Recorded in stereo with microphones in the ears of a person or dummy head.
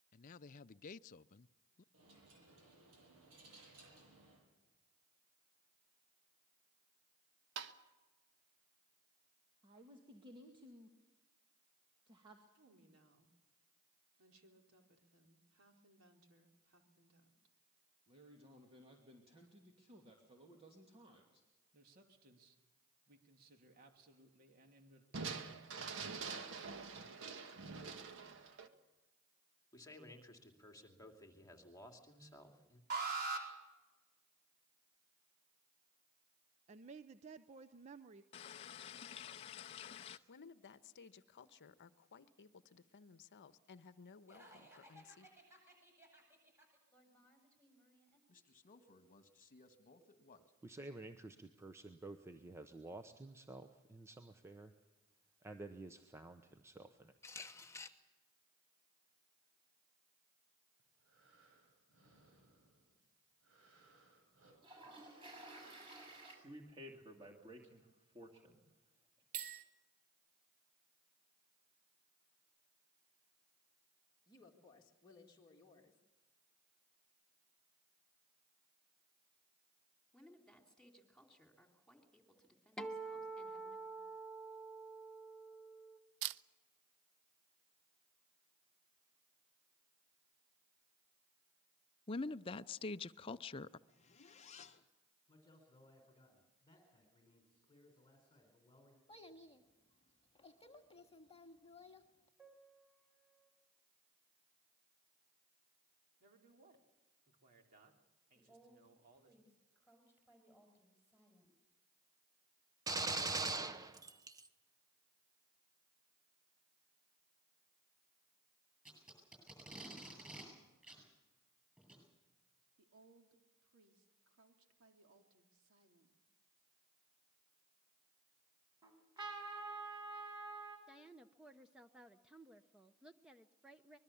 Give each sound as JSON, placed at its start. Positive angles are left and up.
{"t": 0.1, "sound": "a man speaking", "side_deg": 40, "distance_m": 0.6}
{"t": 1.9, "sound": "a dropped coin", "side_deg": -85, "distance_m": 9.5}
{"t": 7.6, "sound": "tapping", "side_deg": -65, "distance_m": 1.5}
{"t": 9.6, "sound": "a woman speaking", "side_deg": -25, "distance_m": 2.0}
{"t": 12.6, "sound": "a woman speaking", "side_deg": -80, "distance_m": 4.0}
{"t": 18.1, "sound": "a man speaking", "side_deg": -30, "distance_m": 2.5}
{"t": 21.7, "sound": "a man speaking", "side_deg": -55, "distance_m": 3.0}
{"t": 25.1, "sound": "crushing", "side_deg": -70, "distance_m": 1.8}
{"t": 29.7, "sound": "a man speaking", "side_deg": 15, "distance_m": 2.5}
{"t": 32.9, "sound": "an alarm", "side_deg": -50, "distance_m": 4.5}
{"t": 36.7, "sound": "a woman speaking", "side_deg": -40, "distance_m": 0.7}
{"t": 38.3, "sound": "a running tap", "side_deg": 25, "distance_m": 0.6}
{"t": 40.3, "sound": "a woman speaking", "side_deg": 55, "distance_m": 1.0}
{"t": 44.3, "sound": "laughter", "side_deg": -15, "distance_m": 9.0}
{"t": 46.9, "sound": "a woman speaking", "side_deg": 5, "distance_m": 7.5}
{"t": 48.3, "sound": "a man speaking", "side_deg": 35, "distance_m": 2.0}
{"t": 50.6, "sound": "a man speaking", "side_deg": -15, "distance_m": 0.9}
{"t": 57.2, "sound": "a camera shutter", "side_deg": 10, "distance_m": 1.2}
{"t": 60.8, "sound": "breathing", "side_deg": -85, "distance_m": 8.5}
{"t": 64.6, "sound": "a toilet flushing", "side_deg": -35, "distance_m": 8.0}
{"t": 66.4, "sound": "a man speaking", "side_deg": -25, "distance_m": 2.5}
{"t": 69.3, "sound": "a bell", "side_deg": -45, "distance_m": 1.9}
{"t": 74.3, "sound": "a woman speaking", "side_deg": 20, "distance_m": 2.0}
{"t": 80.1, "sound": "a woman speaking", "side_deg": 0, "distance_m": 3.5}
{"t": 82.8, "sound": "a guitar", "side_deg": 5, "distance_m": 0.9}
{"t": 86.2, "sound": "a camera shutter", "side_deg": -65, "distance_m": 0.6}
{"t": 92.1, "sound": "a woman speaking", "side_deg": 25, "distance_m": 0.5}
{"t": 93.9, "sound": "a zipper", "side_deg": 30, "distance_m": 1.2}
{"t": 95.3, "sound": "a man speaking", "side_deg": 25, "distance_m": 4.0}
{"t": 99.1, "sound": "a child speaking", "side_deg": 25, "distance_m": 1.4}
{"t": 102.4, "sound": "a piano", "side_deg": -5, "distance_m": 3.5}
{"t": 106.2, "sound": "a man speaking", "side_deg": -50, "distance_m": 3.5}
{"t": 108.3, "sound": "a woman speaking", "side_deg": -15, "distance_m": 5.0}
{"t": 112.9, "sound": "a gunshot", "side_deg": -20, "distance_m": 0.9}
{"t": 118.8, "sound": "tape being pulled", "side_deg": -10, "distance_m": 10.0}
{"t": 122.8, "sound": "a woman speaking", "side_deg": -75, "distance_m": 3.0}
{"t": 128.8, "sound": "a trumpet", "side_deg": -25, "distance_m": 5.0}
{"t": 130.9, "sound": "a woman speaking", "side_deg": -10, "distance_m": 0.8}